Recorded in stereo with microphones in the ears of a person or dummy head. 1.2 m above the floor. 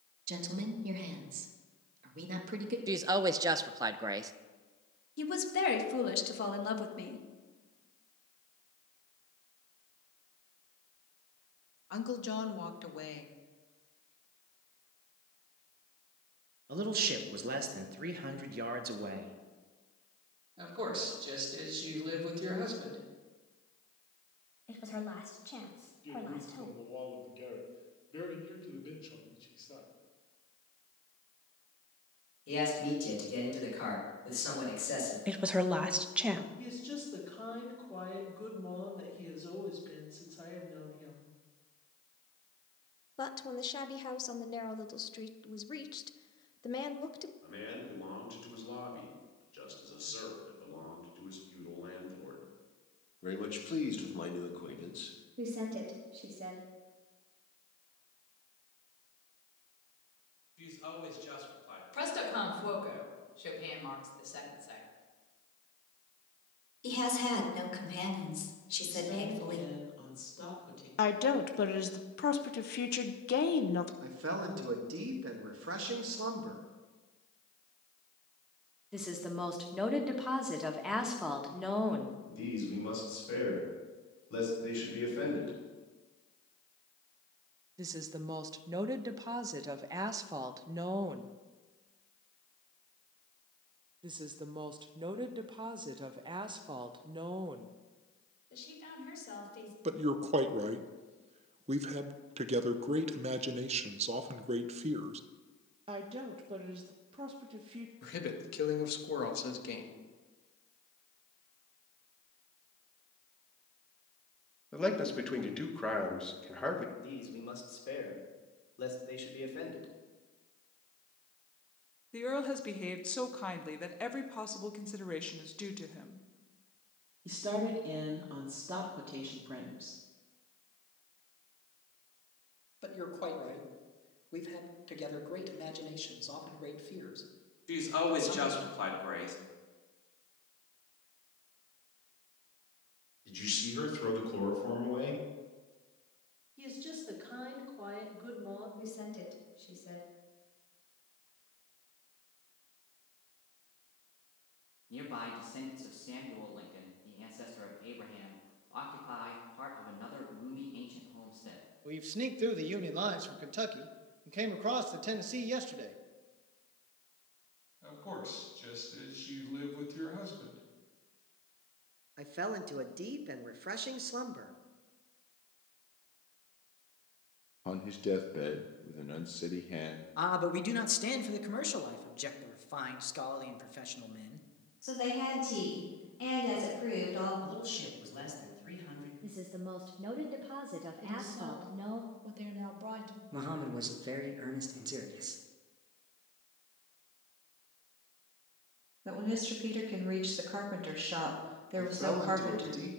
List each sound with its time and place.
0.3 s a woman speaking: 50° right (ahead or behind), 1.6 m
2.9 s a woman speaking: 20° right (ahead or behind), 0.6 m
5.2 s a woman speaking: 65° left (ahead or behind), 1.7 m
11.9 s a woman speaking: 80° left, 1.4 m
16.7 s a man speaking: 50° right (ahead or behind), 1.2 m
20.6 s a man speaking: 25° right (ahead or behind), 3.5 m
24.7 s a woman speaking: 10° left (ahead or behind), 1.6 m
26.0 s a man speaking: 35° left (ahead or behind), 3 m
32.5 s a man speaking: 85° left, 4.5 m
35.3 s a woman speaking: 5° right (ahead or behind), 0.9 m
36.6 s a woman speaking: 20° left (ahead or behind), 3 m
43.2 s a woman speaking: 25° left (ahead or behind), 0.8 m
47.4 s a man speaking: 80° left, 5 m
53.2 s a man speaking: 35° left (ahead or behind), 1.6 m
55.4 s a woman speaking: 50° right (ahead or behind), 2.5 m
60.6 s a woman speaking: 75° left (ahead or behind), 6.5 m
61.9 s a woman speaking: 80° left, 5 m
66.8 s a woman speaking: 60° left (ahead or behind), 3.5 m
68.9 s a woman speaking: 75° left (ahead or behind), 4 m
71.0 s a woman speaking: 50° left (ahead or behind), 0.9 m
74.0 s a man speaking: 80° right, 1.6 m
78.9 s a woman speaking: 5° right (ahead or behind), 1.3 m
82.3 s a man speaking: 80° left, 5.5 m
87.8 s a woman speaking: 20° right (ahead or behind), 0.7 m
94.0 s a woman speaking: 30° right (ahead or behind), 0.5 m
98.5 s a woman speaking: 65° left (ahead or behind), 4 m
99.8 s a man speaking: 35° right (ahead or behind), 0.7 m
105.9 s a woman speaking: 30° right (ahead or behind), 0.9 m
108.0 s a man speaking: 60° left (ahead or behind), 1.8 m
114.7 s a man speaking: 5° left (ahead or behind), 1.5 m
117.0 s a man speaking: 50° left (ahead or behind), 2 m
122.1 s a woman speaking: centre (ahead or behind), 0.7 m
127.2 s a woman speaking: 30° right (ahead or behind), 1.4 m
132.8 s a man speaking: 40° left (ahead or behind), 2 m
137.7 s a woman speaking: 65° left (ahead or behind), 2.5 m
143.2 s a man speaking: 65° left (ahead or behind), 4.5 m
146.6 s a woman speaking: 5° right (ahead or behind), 3 m
148.8 s a woman speaking: 80° left, 4.5 m
154.9 s a man speaking: 75° left (ahead or behind), 1.6 m
161.8 s a man speaking: 45° right (ahead or behind), 0.9 m
167.8 s a man speaking: 20° left (ahead or behind), 4 m
172.2 s a man speaking: 45° right (ahead or behind), 0.6 m
177.7 s a man speaking: 25° left (ahead or behind), 0.5 m
180.2 s a man speaking: 50° left (ahead or behind), 1.2 m
184.8 s a woman speaking: 80° left, 2.5 m
187.4 s a man speaking: 70° left (ahead or behind), 6.5 m
189.2 s a woman speaking: 30° right (ahead or behind), 0.8 m
191.0 s a woman speaking: 40° right (ahead or behind), 1.9 m
193.3 s a man speaking: 20° right (ahead or behind), 1.4 m
199.1 s a woman speaking: 30° right (ahead or behind), 1.3 m
201.8 s a man speaking: 20° right (ahead or behind), 3 m